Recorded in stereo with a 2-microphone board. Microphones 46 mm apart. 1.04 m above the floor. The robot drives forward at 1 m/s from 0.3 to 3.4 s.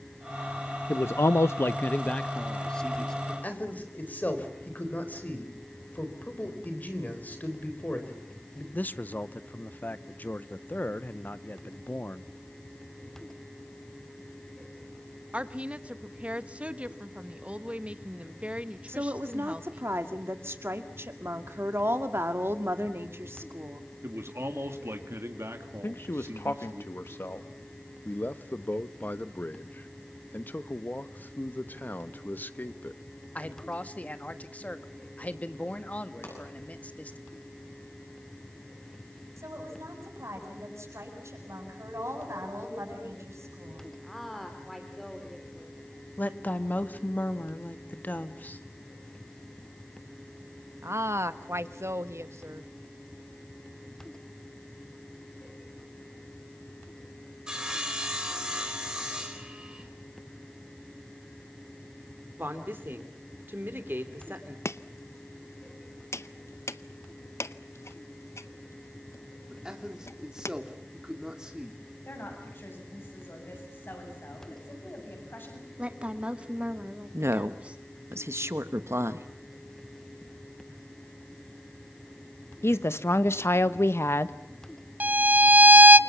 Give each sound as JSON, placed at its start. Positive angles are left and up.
{"t": 0.9, "sound": "a man speaking", "side_deg": 45, "distance_m": 0.6}
{"t": 3.3, "sound": "a man speaking", "side_deg": 40, "distance_m": 3.5}
{"t": 8.7, "sound": "a man speaking", "side_deg": 40, "distance_m": 0.8}
{"t": 15.3, "sound": "a woman speaking", "side_deg": -25, "distance_m": 1.1}
{"t": 18.9, "sound": "a woman speaking", "side_deg": -55, "distance_m": 2.0}
{"t": 24.0, "sound": "a man speaking", "side_deg": -70, "distance_m": 2.0}
{"t": 25.8, "sound": "a man speaking", "side_deg": 50, "distance_m": 1.1}
{"t": 28.1, "sound": "a man speaking", "side_deg": 40, "distance_m": 1.0}
{"t": 33.4, "sound": "a man speaking", "side_deg": 35, "distance_m": 1.5}
{"t": 36.2, "sound": "a pop", "side_deg": 55, "distance_m": 9.5}
{"t": 39.4, "sound": "a woman speaking", "side_deg": -80, "distance_m": 8.0}
{"t": 44.0, "sound": "a woman speaking", "side_deg": 5, "distance_m": 2.5}
{"t": 46.2, "sound": "a woman speaking", "side_deg": 40, "distance_m": 1.7}
{"t": 50.8, "sound": "a woman speaking", "side_deg": -70, "distance_m": 1.3}
{"t": 57.5, "sound": "sawing", "side_deg": -15, "distance_m": 4.5}
{"t": 62.4, "sound": "a woman speaking", "side_deg": -50, "distance_m": 3.0}
{"t": 64.7, "sound": "chopping", "side_deg": 70, "distance_m": 0.7}
{"t": 69.5, "sound": "a man speaking", "side_deg": -15, "distance_m": 3.0}
{"t": 72.0, "sound": "a woman speaking", "side_deg": 45, "distance_m": 8.0}
{"t": 75.8, "sound": "a woman speaking", "side_deg": -25, "distance_m": 2.0}
{"t": 77.1, "sound": "a woman speaking", "side_deg": -70, "distance_m": 1.4}
{"t": 82.6, "sound": "a woman speaking", "side_deg": 60, "distance_m": 1.1}
{"t": 85.0, "sound": "a violin", "side_deg": -35, "distance_m": 0.6}